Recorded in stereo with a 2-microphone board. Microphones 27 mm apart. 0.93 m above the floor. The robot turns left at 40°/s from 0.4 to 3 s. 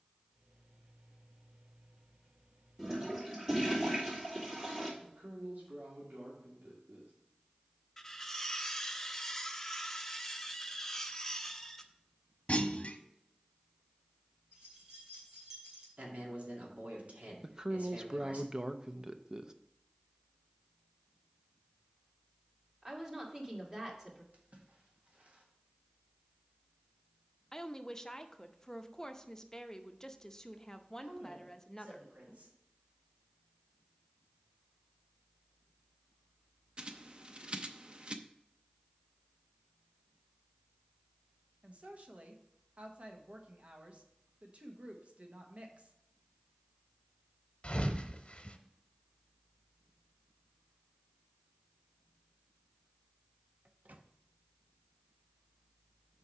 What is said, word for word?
Colonels growl darkly at this. The colonel's brow darkened at this. I was not thinking of that, said Professor. I only wish I could, for of course Miss Barry would just as soon have one oh, platter as another. Said the prince. And socially, outside of working hours, the two groups did not mix.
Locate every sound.
2.8 s a toilet flushing: 15° right (ahead or behind), 2.5 m; by 4.9 s 25° right (ahead or behind), 2.5 m
5.0 s a woman speaking: 75° right (ahead or behind), 2 m
8.0 s cutlery clinking: 10° left (ahead or behind), 0.7 m
12.5 s a clunk: 45° left (ahead or behind), 0.9 m
14.5 s keys jangling: 30° right (ahead or behind), 4 m
16.0 s a man speaking: 50° right (ahead or behind), 2 m
17.4 s a woman speaking: 25° right (ahead or behind), 0.6 m
22.8 s a woman speaking: 25° right (ahead or behind), 2.0 m
24.3 s a splash: 65° right (ahead or behind), 1.7 m
27.5 s a woman speaking: 15° left (ahead or behind), 0.7 m
31.0 s a woman speaking: 60° right (ahead or behind), 3 m
36.8 s a bird: 40° right (ahead or behind), 0.6 m
41.6 s a woman speaking: 50° right (ahead or behind), 1.3 m
47.6 s a thud: 40° left (ahead or behind), 0.9 m
53.6 s a microwave: 90° right, 0.6 m